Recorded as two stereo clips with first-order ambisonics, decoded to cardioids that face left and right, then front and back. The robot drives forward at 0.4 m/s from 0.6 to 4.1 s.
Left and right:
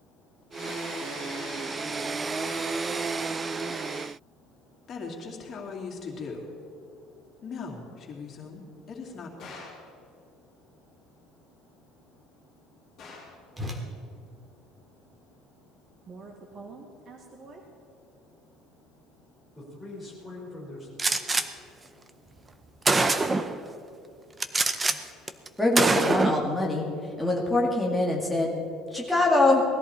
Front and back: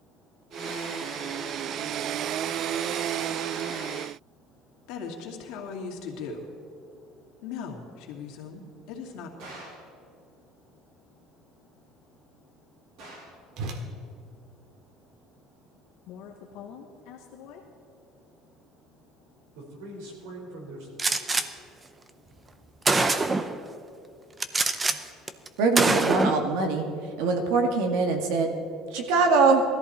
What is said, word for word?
That is just how I used to do. No, she resumed, it is not. More of the poem? Asked the boy. The three spring from their... Ferguson found all the money, and when the porter came in and said, "Chicago!"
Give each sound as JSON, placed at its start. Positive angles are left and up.
{"t": 4.9, "sound": "a woman speaking", "azimuth_deg": 25, "distance_m": 2.5}
{"t": 9.4, "sound": "a gunshot", "azimuth_deg": 150, "distance_m": 4.5}
{"t": 13.6, "sound": "a whoosh", "azimuth_deg": -165, "distance_m": 1.5}
{"t": 16.1, "sound": "a woman speaking", "azimuth_deg": -30, "distance_m": 1.4}
{"t": 19.6, "sound": "a man speaking", "azimuth_deg": -175, "distance_m": 5.0}
{"t": 21.0, "sound": "a gunshot", "azimuth_deg": -135, "distance_m": 0.6}
{"t": 25.6, "sound": "a woman speaking", "azimuth_deg": 180, "distance_m": 2.0}